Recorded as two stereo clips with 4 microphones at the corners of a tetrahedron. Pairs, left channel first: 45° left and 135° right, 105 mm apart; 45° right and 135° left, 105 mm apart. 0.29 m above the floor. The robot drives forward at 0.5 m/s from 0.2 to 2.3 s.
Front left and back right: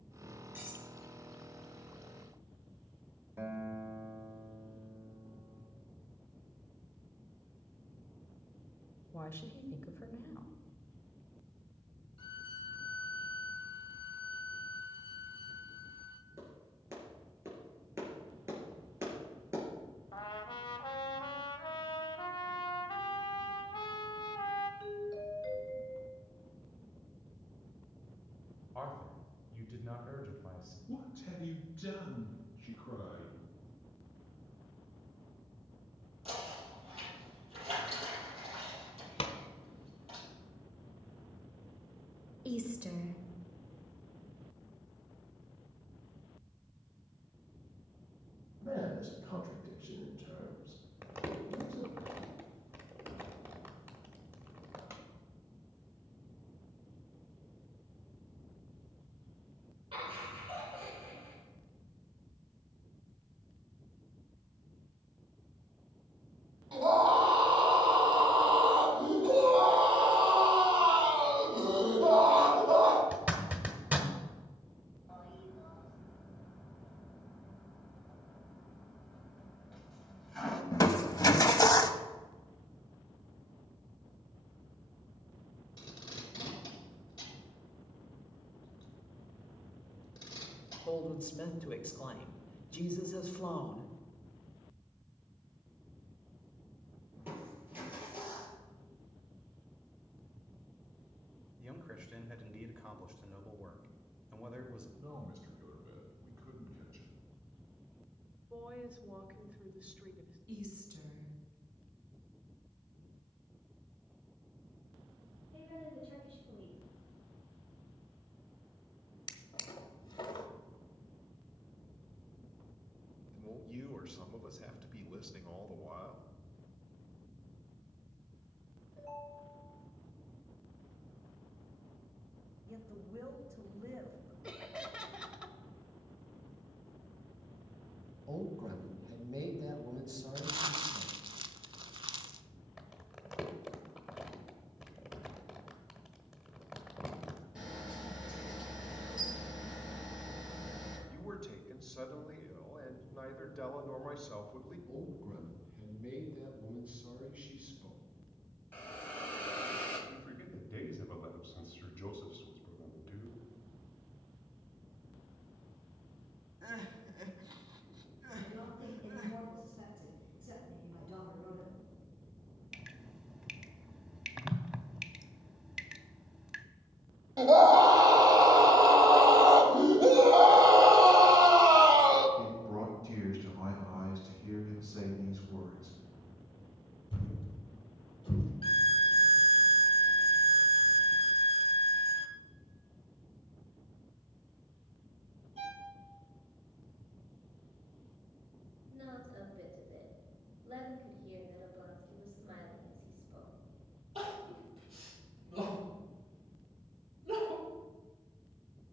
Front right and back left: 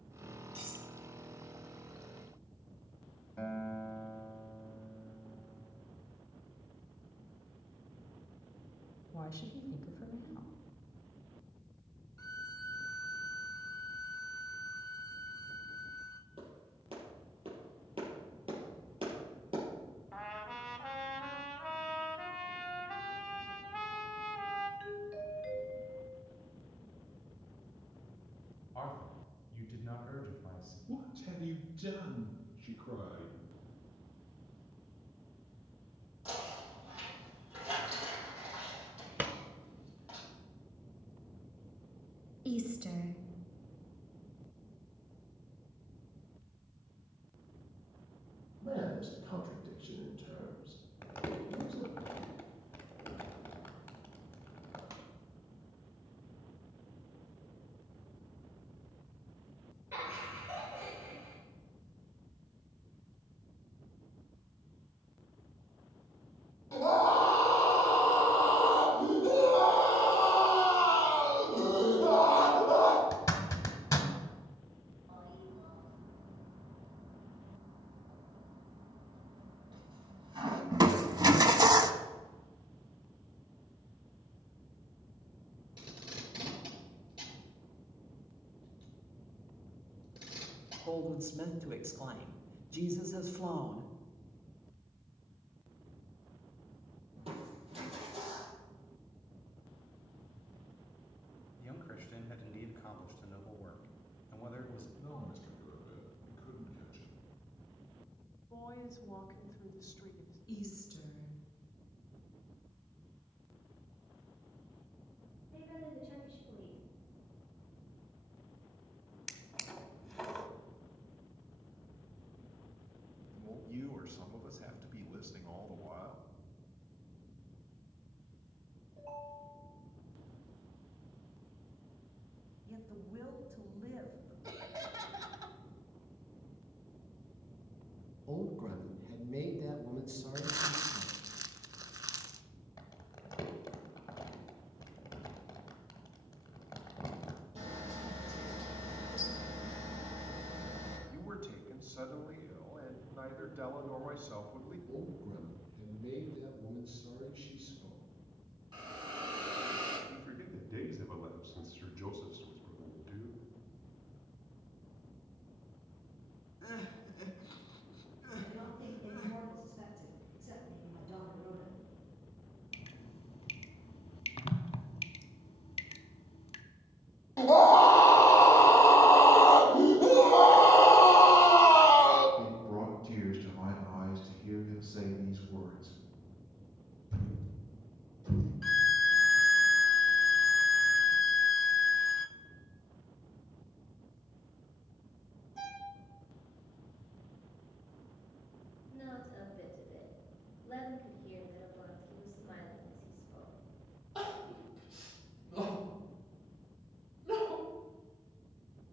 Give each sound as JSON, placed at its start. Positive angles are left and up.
{"t": 0.6, "sound": "cutlery clinking", "azimuth_deg": 155, "distance_m": 3.5}
{"t": 3.4, "sound": "a guitar", "azimuth_deg": -105, "distance_m": 1.3}
{"t": 9.1, "sound": "a woman speaking", "azimuth_deg": -10, "distance_m": 1.0}
{"t": 12.2, "sound": "a violin", "azimuth_deg": 15, "distance_m": 0.7}
{"t": 16.4, "sound": "a clap", "azimuth_deg": 165, "distance_m": 4.0}
{"t": 20.1, "sound": "a trumpet", "azimuth_deg": 50, "distance_m": 1.3}
{"t": 24.8, "sound": "a doorbell", "azimuth_deg": 65, "distance_m": 2.5}
{"t": 28.8, "sound": "a man speaking", "azimuth_deg": -80, "distance_m": 1.8}
{"t": 30.9, "sound": "a man speaking", "azimuth_deg": 115, "distance_m": 3.5}
{"t": 36.2, "sound": "knocking", "azimuth_deg": -150, "distance_m": 6.0}
{"t": 39.2, "sound": "a pop", "azimuth_deg": 65, "distance_m": 1.2}
{"t": 42.5, "sound": "a woman speaking", "azimuth_deg": 180, "distance_m": 1.1}
{"t": 48.6, "sound": "a man speaking", "azimuth_deg": 160, "distance_m": 5.5}
{"t": 51.0, "sound": "crumpling", "azimuth_deg": -90, "distance_m": 1.4}
{"t": 54.9, "sound": "a pop", "azimuth_deg": 175, "distance_m": 1.6}
{"t": 59.9, "sound": "laughter", "azimuth_deg": -160, "distance_m": 3.5}
{"t": 66.7, "sound": "a scream", "azimuth_deg": -100, "distance_m": 3.0}
{"t": 73.1, "sound": "a zipper", "azimuth_deg": -70, "distance_m": 1.4}
{"t": 75.1, "sound": "a toilet flushing", "azimuth_deg": 135, "distance_m": 1.8}
{"t": 80.7, "sound": "crushing", "azimuth_deg": 95, "distance_m": 0.8}
{"t": 85.8, "sound": "tape being pulled", "azimuth_deg": 95, "distance_m": 4.5}
{"t": 90.9, "sound": "a woman speaking", "azimuth_deg": 105, "distance_m": 1.2}
{"t": 97.2, "sound": "crushing", "azimuth_deg": 155, "distance_m": 3.0}
{"t": 101.6, "sound": "a man speaking", "azimuth_deg": -70, "distance_m": 0.9}
{"t": 105.0, "sound": "a man speaking", "azimuth_deg": -95, "distance_m": 1.4}
{"t": 108.5, "sound": "a woman speaking", "azimuth_deg": -65, "distance_m": 1.2}
{"t": 110.5, "sound": "a woman speaking", "azimuth_deg": -95, "distance_m": 3.0}
{"t": 115.5, "sound": "a woman speaking", "azimuth_deg": -145, "distance_m": 4.5}
{"t": 119.3, "sound": "a drawer", "azimuth_deg": 40, "distance_m": 0.9}
{"t": 123.3, "sound": "a man speaking", "azimuth_deg": 150, "distance_m": 0.9}
{"t": 129.0, "sound": "a ringtone", "azimuth_deg": 135, "distance_m": 4.5}
{"t": 132.7, "sound": "a woman speaking", "azimuth_deg": -175, "distance_m": 1.8}
{"t": 134.4, "sound": "laughter", "azimuth_deg": 150, "distance_m": 1.2}
{"t": 138.3, "sound": "a man speaking", "azimuth_deg": -170, "distance_m": 1.8}
{"t": 140.3, "sound": "crumpling", "azimuth_deg": -170, "distance_m": 0.5}
{"t": 142.8, "sound": "crumpling", "azimuth_deg": -50, "distance_m": 1.2}
{"t": 147.6, "sound": "a camera shutter", "azimuth_deg": 145, "distance_m": 6.0}
{"t": 151.1, "sound": "a man speaking", "azimuth_deg": 120, "distance_m": 1.4}
{"t": 154.9, "sound": "a man speaking", "azimuth_deg": 150, "distance_m": 3.0}
{"t": 158.7, "sound": "a hiss", "azimuth_deg": 110, "distance_m": 2.5}
{"t": 160.1, "sound": "a man speaking", "azimuth_deg": 105, "distance_m": 1.8}
{"t": 166.6, "sound": "crying", "azimuth_deg": -90, "distance_m": 1.0}
{"t": 168.4, "sound": "a woman speaking", "azimuth_deg": -170, "distance_m": 5.0}
{"t": 172.7, "sound": "dripping", "azimuth_deg": -50, "distance_m": 0.5}
{"t": 177.4, "sound": "a scream", "azimuth_deg": -95, "distance_m": 1.3}
{"t": 182.4, "sound": "a man speaking", "azimuth_deg": 175, "distance_m": 3.5}
{"t": 187.1, "sound": "a thud", "azimuth_deg": 85, "distance_m": 4.5}
{"t": 188.6, "sound": "a violin", "azimuth_deg": 45, "distance_m": 0.7}
{"t": 195.6, "sound": "a violin", "azimuth_deg": -140, "distance_m": 1.8}
{"t": 198.9, "sound": "a woman speaking", "azimuth_deg": -115, "distance_m": 5.5}
{"t": 204.2, "sound": "crying", "azimuth_deg": -140, "distance_m": 5.5}